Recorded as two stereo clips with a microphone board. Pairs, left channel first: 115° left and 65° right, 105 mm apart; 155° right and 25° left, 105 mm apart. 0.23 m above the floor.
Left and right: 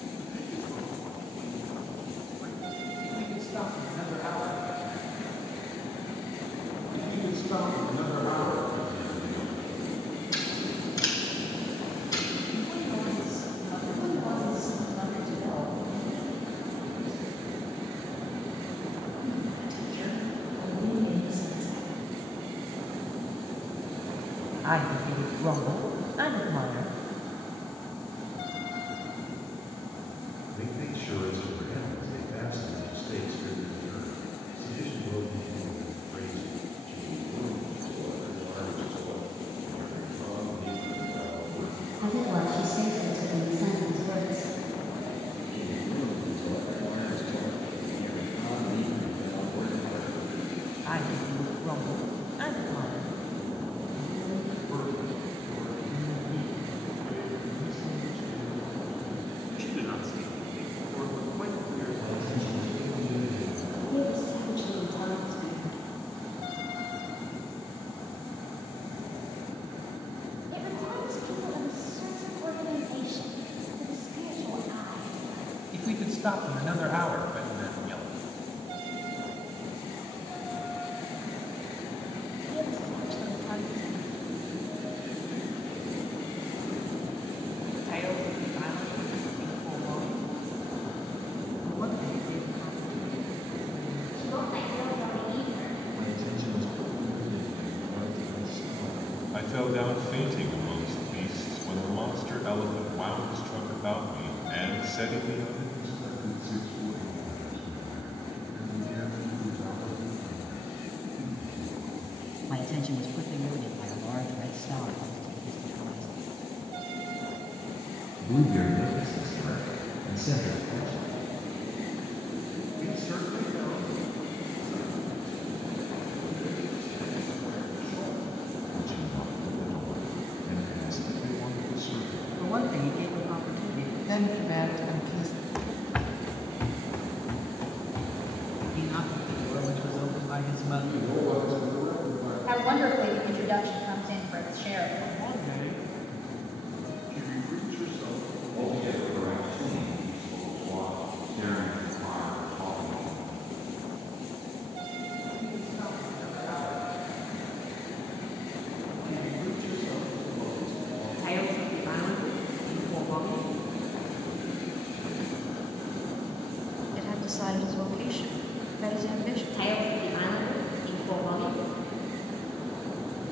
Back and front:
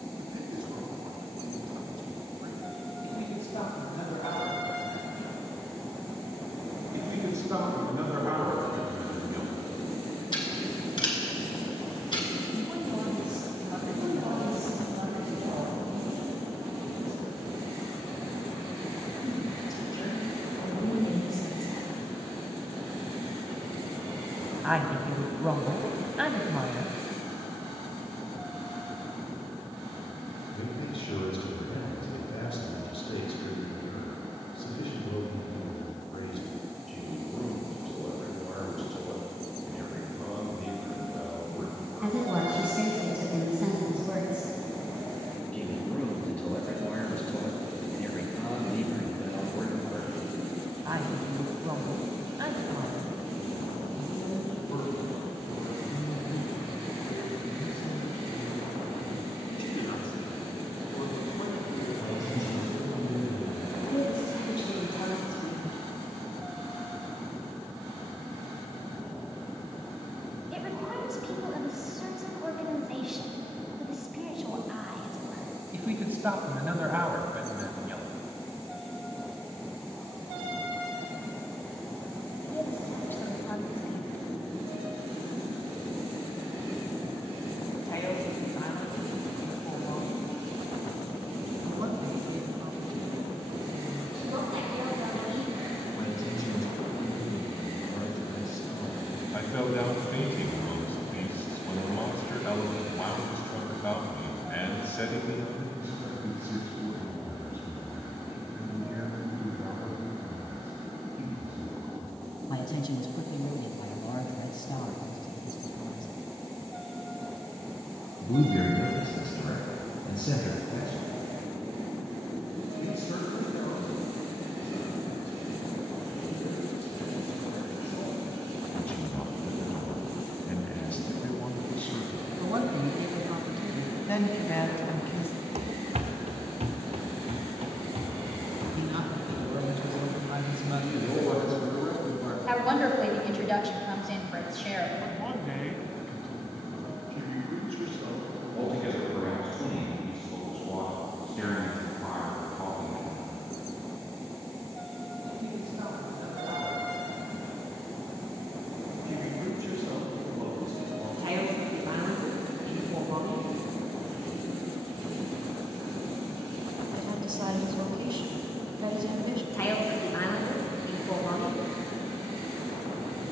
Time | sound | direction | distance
0.2 | a man speaking | 45° left | 2.5 m
3.0 | a man speaking | 160° right | 4 m
6.9 | a man speaking | 80° left | 4 m
10.3 | scissors | 165° left | 2.5 m
12.5 | a woman speaking | 85° left | 1.9 m
13.8 | a woman speaking | 5° left | 4 m
19.2 | a woman speaking | 105° right | 5 m
24.6 | a woman speaking | 50° right | 1.4 m
30.5 | a man speaking | straight behind | 4.5 m
36.9 | a man speaking | 70° right | 6 m
42.0 | a woman speaking | 50° right | 2 m
45.5 | a man speaking | 125° left | 3 m
50.9 | a woman speaking | 40° left | 1.3 m
53.9 | a man speaking | 155° right | 2 m
59.5 | a man speaking | 155° right | 2.5 m
62.0 | a man speaking | 100° right | 6 m
63.8 | a woman speaking | 160° left | 4.5 m
70.5 | a woman speaking | 60° right | 1.3 m
75.7 | a man speaking | straight ahead | 1.5 m
82.4 | a woman speaking | 165° right | 1.6 m
87.8 | a woman speaking | 150° right | 1.2 m
91.7 | a man speaking | 60° left | 1.8 m
94.1 | a woman speaking | 40° left | 5 m
96.0 | a man speaking | 105° right | 2.5 m
99.3 | a man speaking | 160° right | 1.5 m
105.8 | a man speaking | 20° right | 1.8 m
112.5 | a man speaking | 170° right | 1.3 m
118.2 | a man speaking | 165° left | 1.9 m
122.8 | a man speaking | 170° right | 4 m
128.7 | a man speaking | 135° left | 1.7 m
132.4 | a man speaking | 5° right | 1.5 m
134.1 | a woman speaking | 145° left | 1.4 m
135.6 | running footsteps | 20° left | 0.7 m
138.7 | a man speaking | 40° left | 1.9 m
140.7 | a man speaking | 75° right | 3 m
142.5 | a woman speaking | 75° right | 1.3 m
145.0 | a man speaking | 115° left | 1.3 m
147.1 | a man speaking | 5° left | 5 m
148.6 | a man speaking | 80° right | 3 m
155.3 | a man speaking | 60° left | 5 m
159.0 | a man speaking | 75° left | 3.5 m
161.2 | a woman speaking | 55° left | 2.5 m
167.0 | a woman speaking | 15° left | 1.5 m
169.5 | a woman speaking | 140° left | 2.5 m